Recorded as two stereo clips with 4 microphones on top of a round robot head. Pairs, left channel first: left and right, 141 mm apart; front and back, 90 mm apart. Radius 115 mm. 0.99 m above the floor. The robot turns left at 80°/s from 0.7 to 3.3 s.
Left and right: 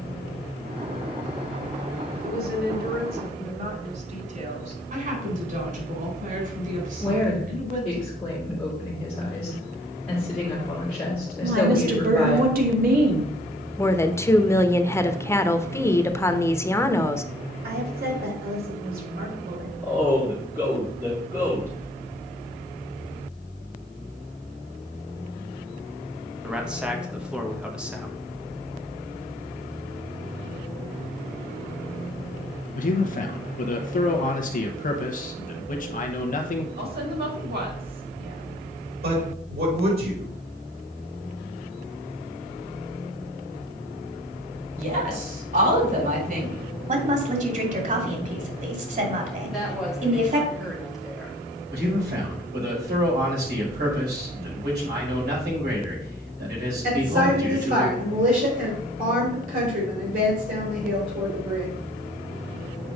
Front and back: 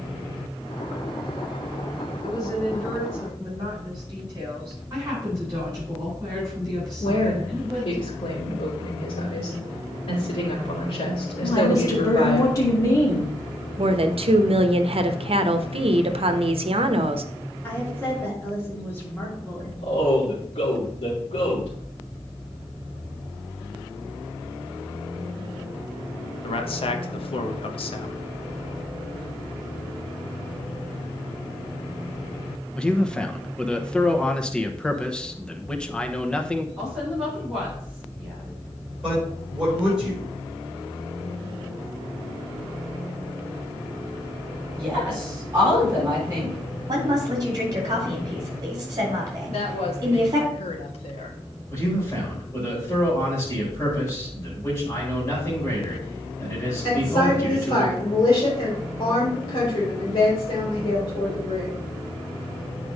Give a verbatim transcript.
It was an endurance of monotonous details. I happened to dodge a ball fired from the other side. Where? He exclaimed, opening his eyes and sitting up on the chest as though he should revive. What do you mean? More than two million head of cattle feed upon these llanos. I have said that Elizabeth was remarkable. Oh, the goat, the goat. The rat sagged to the floor without a sound. What you have found, with a thorough honesty of purpose, than which I know nothing. I'll send them up at once. Yeah. But what would you? Yes, all of them, I think. One must let you drink your coffee in peace, at least, said Matvey. That was in the effect heard up there. What you have found, with a thorough honesty of purpose, than which I know nothing greater, than it is and behoved you to... Fired. The militia and armed countrymen advanced down the hill toward the brig.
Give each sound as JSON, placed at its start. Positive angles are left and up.
{"t": 2.2, "sound": "a woman speaking", "azimuth_deg": -40, "distance_m": 2.5}
{"t": 4.9, "sound": "a woman speaking", "azimuth_deg": -115, "distance_m": 4.5}
{"t": 7.0, "sound": "a woman speaking", "azimuth_deg": 5, "distance_m": 3.0}
{"t": 11.4, "sound": "a woman speaking", "azimuth_deg": -65, "distance_m": 1.8}
{"t": 13.8, "sound": "a woman speaking", "azimuth_deg": 165, "distance_m": 1.0}
{"t": 17.6, "sound": "a woman speaking", "azimuth_deg": -75, "distance_m": 3.0}
{"t": 19.8, "sound": "a man speaking", "azimuth_deg": -15, "distance_m": 2.5}
{"t": 26.4, "sound": "a man speaking", "azimuth_deg": -5, "distance_m": 1.2}
{"t": 32.8, "sound": "a man speaking", "azimuth_deg": 80, "distance_m": 1.0}
{"t": 36.8, "sound": "a woman speaking", "azimuth_deg": -90, "distance_m": 4.5}
{"t": 39.0, "sound": "a man speaking", "azimuth_deg": -100, "distance_m": 4.5}
{"t": 44.8, "sound": "a woman speaking", "azimuth_deg": -110, "distance_m": 4.0}
{"t": 46.9, "sound": "a woman speaking", "azimuth_deg": -125, "distance_m": 2.5}
{"t": 49.4, "sound": "a woman speaking", "azimuth_deg": 0, "distance_m": 1.9}
{"t": 51.7, "sound": "a man speaking", "azimuth_deg": -70, "distance_m": 4.5}
{"t": 56.8, "sound": "a woman speaking", "azimuth_deg": -55, "distance_m": 4.0}